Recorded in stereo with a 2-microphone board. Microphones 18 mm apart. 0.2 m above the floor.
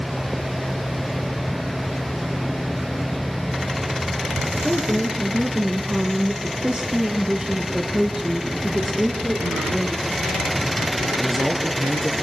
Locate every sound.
4.6 s a woman speaking: 35° right (ahead or behind), 3 m; by 10.0 s 15° right (ahead or behind), 5 m
11.2 s a man speaking: 5° right (ahead or behind), 4.5 m